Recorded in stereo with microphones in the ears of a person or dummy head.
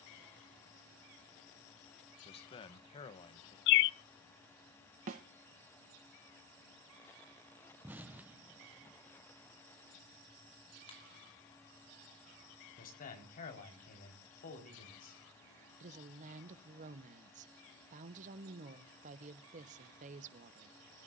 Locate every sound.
2.2 s a man speaking: 30° left (ahead or behind), 1.1 m
3.7 s a bird: 65° left (ahead or behind), 0.6 m
5.1 s a snare drum: 40° right (ahead or behind), 1.2 m
7.8 s an explosion: 5° right (ahead or behind), 0.9 m
10.9 s a ringtone: 30° left (ahead or behind), 5.5 m
12.8 s a man speaking: 45° left (ahead or behind), 5 m
15.8 s a woman speaking: 45° right (ahead or behind), 1.3 m